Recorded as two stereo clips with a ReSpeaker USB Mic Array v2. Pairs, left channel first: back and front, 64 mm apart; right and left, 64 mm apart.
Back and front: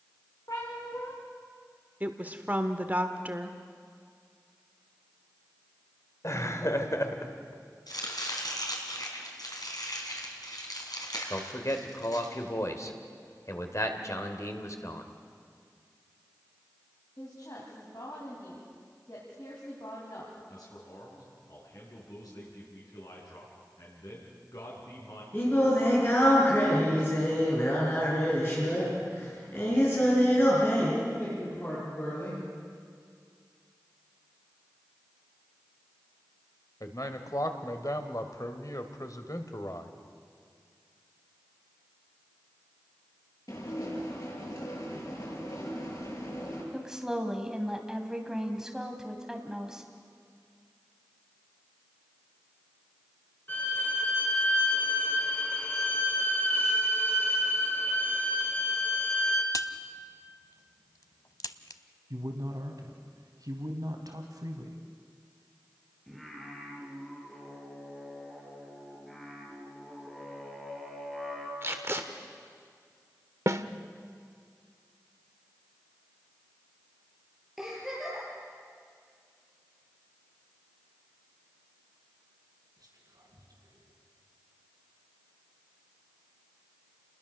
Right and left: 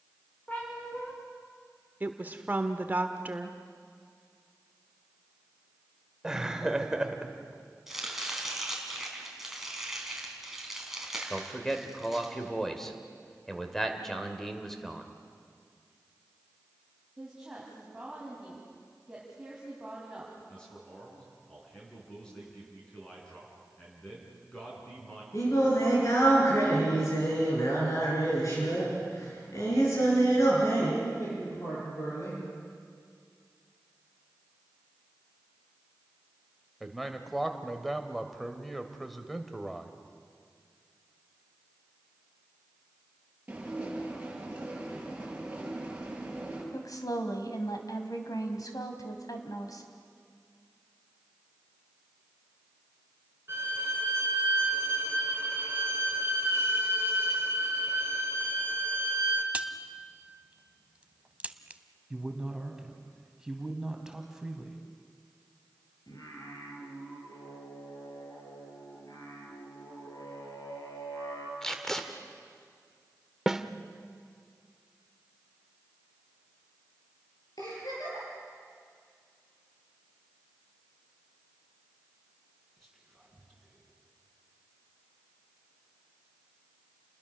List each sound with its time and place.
0.5 s a cat meowing: 155° right, 5 m
2.0 s a woman speaking: 50° left, 1.1 m
6.2 s laughter: 170° left, 1.9 m
7.9 s chopping: 175° left, 3.5 m
11.3 s a man speaking: 175° right, 2 m
17.2 s a woman speaking: 170° left, 3.5 m
20.5 s a man speaking: 165° right, 4.5 m
25.3 s singing: 125° right, 7 m
31.0 s a man speaking: 130° right, 9.5 m
36.8 s a man speaking: straight behind, 1.7 m
43.5 s dishes clattering: 160° left, 5.5 m
46.7 s a woman speaking: 80° right, 2.5 m
53.5 s a violin: 130° left, 2 m
59.5 s a crack: 160° left, 0.7 m
62.1 s a man speaking: 10° left, 2.5 m
66.1 s singing: 90° right, 3.5 m
71.6 s tape being pulled: 10° right, 1.4 m
73.5 s a snare drum: 10° left, 0.8 m
77.6 s a giggle: 85° right, 7.5 m
82.8 s whispering: 5° right, 5 m